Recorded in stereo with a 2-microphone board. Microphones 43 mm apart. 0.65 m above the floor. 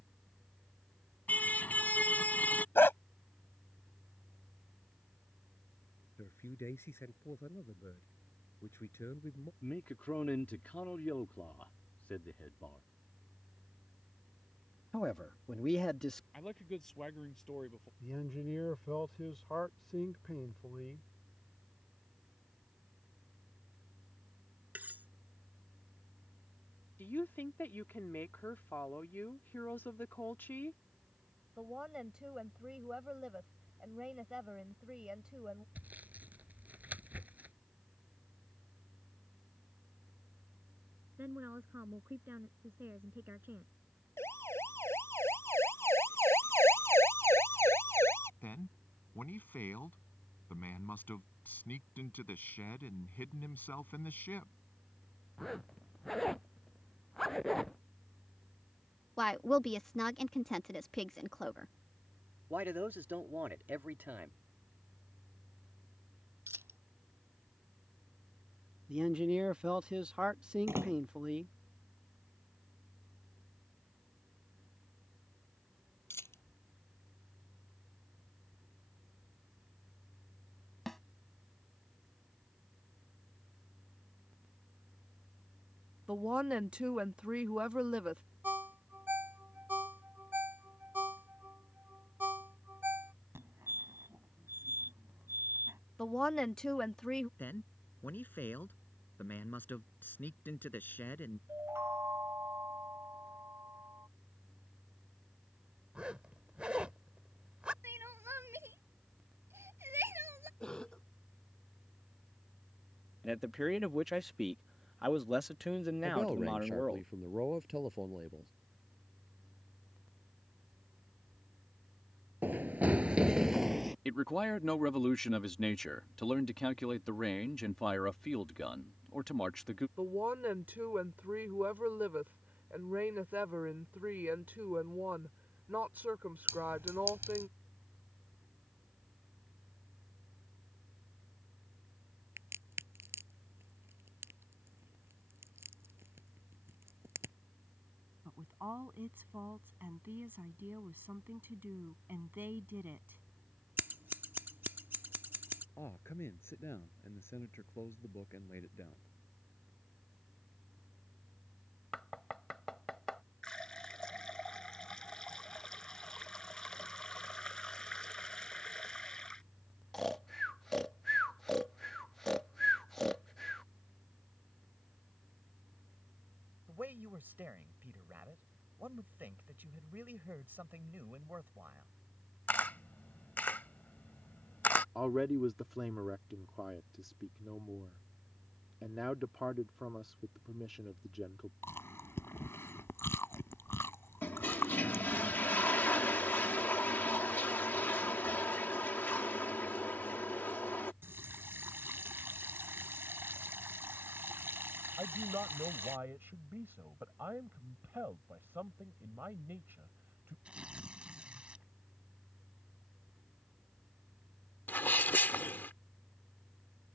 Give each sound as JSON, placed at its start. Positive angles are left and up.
{"t": 1.3, "sound": "a car horn", "side_deg": 40}
{"t": 2.8, "sound": "a dog barking", "side_deg": 60}
{"t": 6.2, "sound": "a man speaking", "side_deg": 80}
{"t": 9.6, "sound": "a man speaking", "side_deg": 40}
{"t": 14.9, "sound": "a man speaking", "side_deg": 10}
{"t": 16.3, "sound": "a man speaking", "side_deg": 15}
{"t": 18.0, "sound": "a man speaking", "side_deg": 5}
{"t": 24.8, "sound": "cutlery clinking", "side_deg": -45}
{"t": 27.0, "sound": "a woman speaking", "side_deg": 50}
{"t": 31.6, "sound": "a woman speaking", "side_deg": -15}
{"t": 35.8, "sound": "sawing", "side_deg": -35}
{"t": 41.2, "sound": "a woman speaking", "side_deg": -50}
{"t": 44.2, "sound": "a siren", "side_deg": 80}
{"t": 48.4, "sound": "a man speaking", "side_deg": 50}
{"t": 55.4, "sound": "a zipper", "side_deg": 10}
{"t": 59.2, "sound": "a woman speaking", "side_deg": 10}
{"t": 62.5, "sound": "a man speaking", "side_deg": -50}
{"t": 66.5, "sound": "a dropped coin", "side_deg": -75}
{"t": 68.9, "sound": "a man speaking", "side_deg": -25}
{"t": 70.7, "sound": "a door slam", "side_deg": -85}
{"t": 76.1, "sound": "a dropped coin", "side_deg": 85}
{"t": 80.9, "sound": "a snare drum", "side_deg": 10}
{"t": 86.1, "sound": "a woman speaking", "side_deg": -25}
{"t": 88.4, "sound": "a ringtone", "side_deg": -55}
{"t": 93.3, "sound": "a fire alarm", "side_deg": -75}
{"t": 96.0, "sound": "a woman speaking", "side_deg": 15}
{"t": 97.4, "sound": "a man speaking", "side_deg": 50}
{"t": 101.5, "sound": "a chime", "side_deg": -85}
{"t": 106.0, "sound": "a zipper", "side_deg": -25}
{"t": 107.8, "sound": "crying", "side_deg": -80}
{"t": 110.6, "sound": "a cough", "side_deg": 25}
{"t": 113.2, "sound": "a man speaking", "side_deg": -5}
{"t": 116.0, "sound": "a man speaking", "side_deg": -5}
{"t": 122.4, "sound": "running footsteps", "side_deg": -45}
{"t": 124.0, "sound": "a man speaking", "side_deg": 10}
{"t": 130.0, "sound": "a woman speaking", "side_deg": -45}
{"t": 136.5, "sound": "a clink", "side_deg": -70}
{"t": 142.4, "sound": "a crack", "side_deg": -75}
{"t": 148.2, "sound": "a woman speaking", "side_deg": -55}
{"t": 153.8, "sound": "scissors", "side_deg": -55}
{"t": 155.8, "sound": "a man speaking", "side_deg": 75}
{"t": 161.9, "sound": "knocking", "side_deg": 10}
{"t": 163.4, "sound": "a running tap", "side_deg": 20}
{"t": 169.9, "sound": "snoring", "side_deg": 5}
{"t": 176.7, "sound": "a man speaking", "side_deg": -45}
{"t": 182.5, "sound": "a camera shutter", "side_deg": 50}
{"t": 184.9, "sound": "a man speaking", "side_deg": -5}
{"t": 191.6, "sound": "chewing", "side_deg": 80}
{"t": 194.2, "sound": "a toilet flushing", "side_deg": 45}
{"t": 201.0, "sound": "a running tap", "side_deg": -60}
{"t": 205.0, "sound": "a man speaking", "side_deg": -55}
{"t": 210.4, "sound": "tearing paper", "side_deg": -25}
{"t": 214.7, "sound": "a sneeze", "side_deg": 55}